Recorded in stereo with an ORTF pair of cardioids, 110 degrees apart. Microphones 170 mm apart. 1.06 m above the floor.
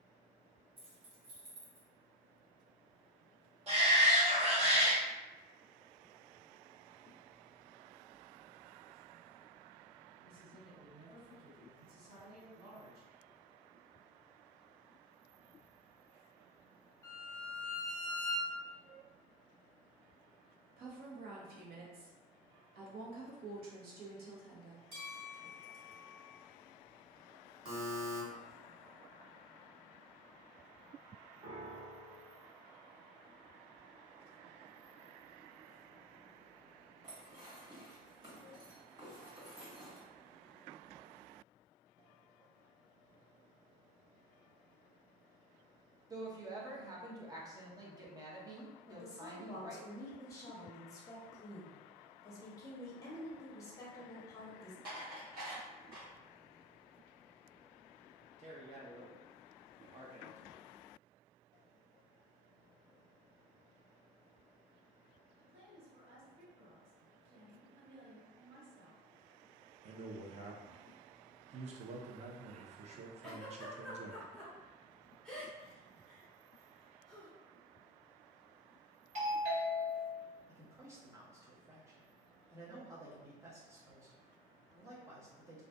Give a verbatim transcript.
Cover and brown a few minutes. Add one cup of water and stew until tender. Though if you ever happen to accidentally get mad at me, you'll find me right. Will meet with a shovel and scrap clean, as we became the eminently respectable part of this. Terry, you gotta look. Architect. The plan is for us three girls, Jenny, Amelia, and myself. I know what happened. He used to love the background for short financial transaction. And I know how they can be best disposed of. Likewise, if they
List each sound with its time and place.
0.8 s keys jangling: 30° right, 0.7 m; by 1.9 s 80° right, 1.4 m
3.7 s a shout: 40° right, 1.3 m
10.2 s a woman speaking: 35° right, 1.9 m
17.0 s a violin: 20° left, 1.1 m
20.8 s a woman speaking: 65° right, 0.9 m
24.9 s a bell: 35° right, 1.6 m
27.6 s a buzzer: 35° right, 1.9 m
31.4 s a piano: 30° right, 0.8 m
37.0 s dishes clattering: 25° right, 1.4 m
46.1 s a woman speaking: 20° right, 0.7 m
48.9 s a woman speaking: 20° left, 0.9 m
54.9 s dishes clattering: 60° right, 1.4 m
58.4 s a man speaking: 40° right, 1.0 m
65.4 s a woman speaking: 35° right, 1.6 m
69.8 s a man speaking: 40° right, 0.6 m
73.2 s a giggle: 5° left, 1.0 m
79.2 s a doorbell: 50° right, 1.6 m
80.5 s a man speaking: 15° right, 0.9 m